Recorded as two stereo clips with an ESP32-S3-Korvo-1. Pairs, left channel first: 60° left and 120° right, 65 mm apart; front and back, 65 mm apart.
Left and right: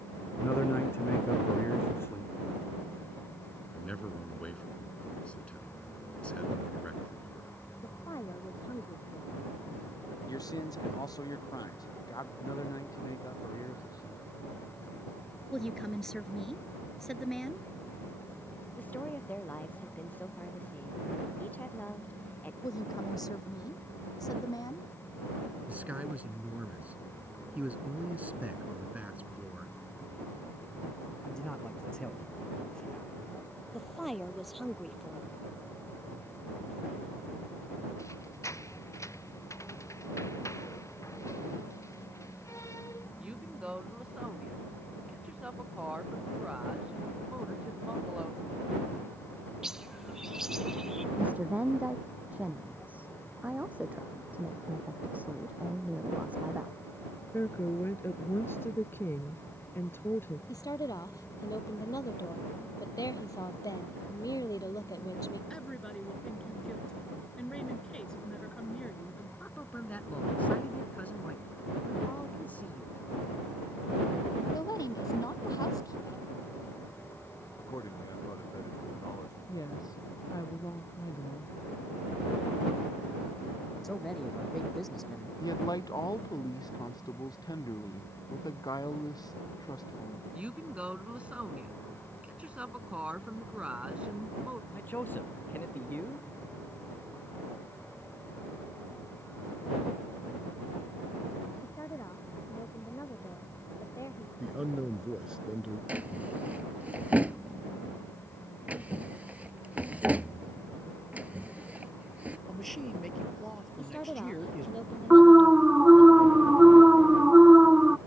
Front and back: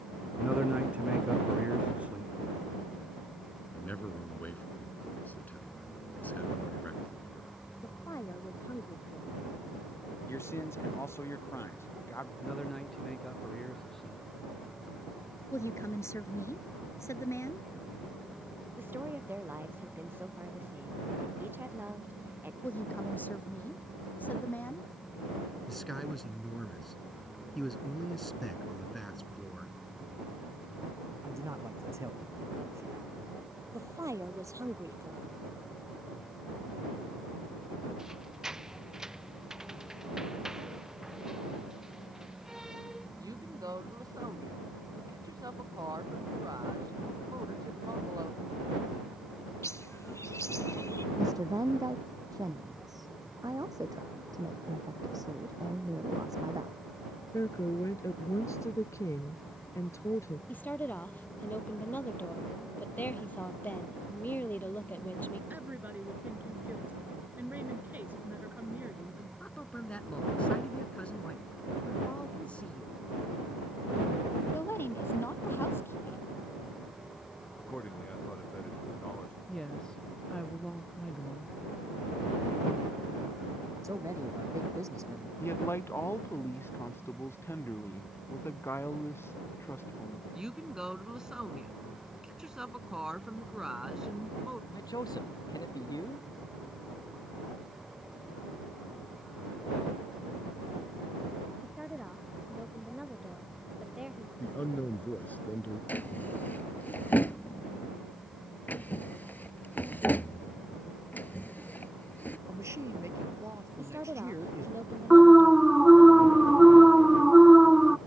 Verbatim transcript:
Another night to make up for years of sleep. I never run away from him, said Talon, his head erect. The fire was hungry for you. Your sins and also your crimes. God, another night to make up for years of sleep. Will you come and serve me? Said the man. The story of their lives has been so far the same. Each had loved, and will you come and serve me? Said the man. The sky was enormous. He was only a speck on the vast floor. I do not like to tell you. The fire was hungry for him. You can go to Lasonia. Get yourself a car from the garage and motor to the bungalow. Mister Van Dyke Jennings. I also tried to make an effective sleep and nearly lost my balance. Urkel went at once to the king and told him. He started off and opened another door, but there he saw a bed, merely to look at which we... Everybody will think you guilty, and Raymond Case will never come near you. Pop open that long side of your cousin Whitefoot, where all can see you. The wedding is not the housekeeper. Accordingly, I thought it better to acknowledge. Yes, I will lock my door. So many of our big businessmen. He had liked all police constables tenderly, with a guileless trustfulness. You can go to Lasonia. Get yourself a car from the garage and motor. Why, Joseph, can it be you? He started off and opened another door, but there he... The unknown voice then to... Machine making cloth from next year is...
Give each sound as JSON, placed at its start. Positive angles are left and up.
{"t": 0.4, "sound": "a man speaking", "azimuth_deg": 110}
{"t": 3.7, "sound": "a man speaking", "azimuth_deg": 15}
{"t": 7.8, "sound": "a woman speaking", "azimuth_deg": 40}
{"t": 10.3, "sound": "a man speaking", "azimuth_deg": 50}
{"t": 12.4, "sound": "a man speaking", "azimuth_deg": 85}
{"t": 15.5, "sound": "a woman speaking", "azimuth_deg": -20}
{"t": 18.8, "sound": "a woman speaking", "azimuth_deg": 125}
{"t": 22.6, "sound": "a woman speaking", "azimuth_deg": 65}
{"t": 25.7, "sound": "a man speaking", "azimuth_deg": -85}
{"t": 31.2, "sound": "a man speaking", "azimuth_deg": 140}
{"t": 33.7, "sound": "a woman speaking", "azimuth_deg": 150}
{"t": 38.0, "sound": "a squeak", "azimuth_deg": 100}
{"t": 43.2, "sound": "a woman speaking", "azimuth_deg": 170}
{"t": 49.6, "sound": "a bird", "azimuth_deg": -40}
{"t": 51.1, "sound": "a woman speaking", "azimuth_deg": 175}
{"t": 57.3, "sound": "a woman speaking", "azimuth_deg": 15}
{"t": 60.5, "sound": "a woman speaking", "azimuth_deg": 60}
{"t": 65.5, "sound": "a woman speaking", "azimuth_deg": 130}
{"t": 69.4, "sound": "a man speaking", "azimuth_deg": 45}
{"t": 74.5, "sound": "a woman speaking", "azimuth_deg": 50}
{"t": 77.6, "sound": "a man speaking", "azimuth_deg": 75}
{"t": 79.5, "sound": "a woman speaking", "azimuth_deg": 80}
{"t": 83.8, "sound": "a man speaking", "azimuth_deg": 150}
{"t": 85.4, "sound": "a man speaking", "azimuth_deg": 50}
{"t": 90.3, "sound": "a woman speaking", "azimuth_deg": -120}
{"t": 94.7, "sound": "a man speaking", "azimuth_deg": 0}
{"t": 101.6, "sound": "a woman speaking", "azimuth_deg": 100}
{"t": 104.4, "sound": "a man speaking", "azimuth_deg": -50}
{"t": 105.9, "sound": "a drawer", "azimuth_deg": -55}
{"t": 112.5, "sound": "a man speaking", "azimuth_deg": 150}
{"t": 113.8, "sound": "a woman speaking", "azimuth_deg": 135}
{"t": 115.1, "sound": "an alarm", "azimuth_deg": -115}